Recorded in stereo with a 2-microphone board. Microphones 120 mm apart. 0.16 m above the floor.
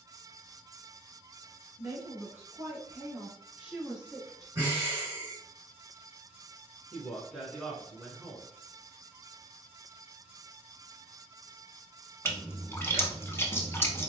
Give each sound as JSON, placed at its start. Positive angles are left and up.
{"t": 1.8, "sound": "a woman speaking", "side_deg": -25, "distance_m": 1.9}
{"t": 4.5, "sound": "breathing", "side_deg": -20, "distance_m": 1.5}
{"t": 6.9, "sound": "a man speaking", "side_deg": 5, "distance_m": 1.6}
{"t": 12.2, "sound": "a splash", "side_deg": 20, "distance_m": 0.7}